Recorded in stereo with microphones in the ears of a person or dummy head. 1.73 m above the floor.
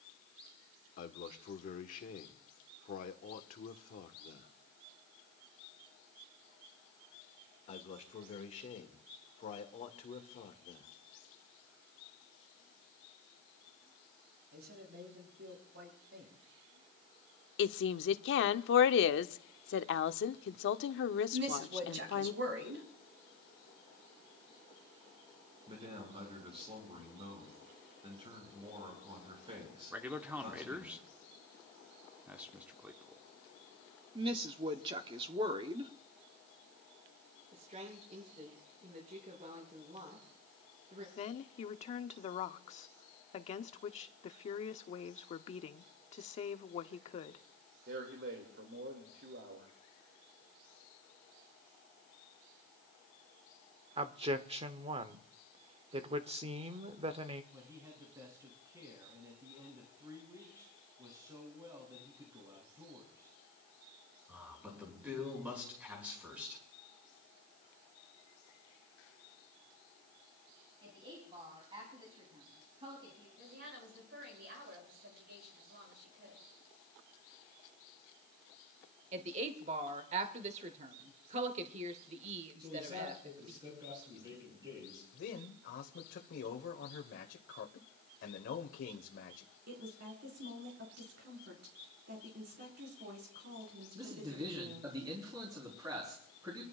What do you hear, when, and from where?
1.0 s a man speaking: 50° left (ahead or behind), 1.3 m
7.7 s a man speaking: 40° left (ahead or behind), 1.9 m
14.5 s a man speaking: 60° right (ahead or behind), 6.5 m
17.6 s a woman speaking: 80° left, 0.8 m
21.3 s a woman speaking: 70° right (ahead or behind), 3 m
25.7 s a man speaking: 35° right (ahead or behind), 6 m
29.9 s a man speaking: 10° right (ahead or behind), 1.1 m
34.1 s a woman speaking: 30° right (ahead or behind), 0.9 m
37.5 s a woman speaking: 40° right (ahead or behind), 6.5 m
41.2 s a woman speaking: 40° left (ahead or behind), 0.8 m
47.9 s a man speaking: 70° right (ahead or behind), 2 m
54.0 s a man speaking: 35° right (ahead or behind), 0.9 m
57.5 s a man speaking: 20° right (ahead or behind), 3 m
64.3 s a man speaking: 10° right (ahead or behind), 5.5 m
70.8 s a woman speaking: 30° right (ahead or behind), 3.5 m
73.4 s a woman speaking: 60° right (ahead or behind), 7 m
79.1 s a woman speaking: 40° right (ahead or behind), 1.0 m
82.6 s a man speaking: 25° right (ahead or behind), 10 m
85.1 s a man speaking: 75° left (ahead or behind), 1.2 m
89.7 s a woman speaking: 60° right (ahead or behind), 4.5 m
94.0 s a man speaking: 25° right (ahead or behind), 3.5 m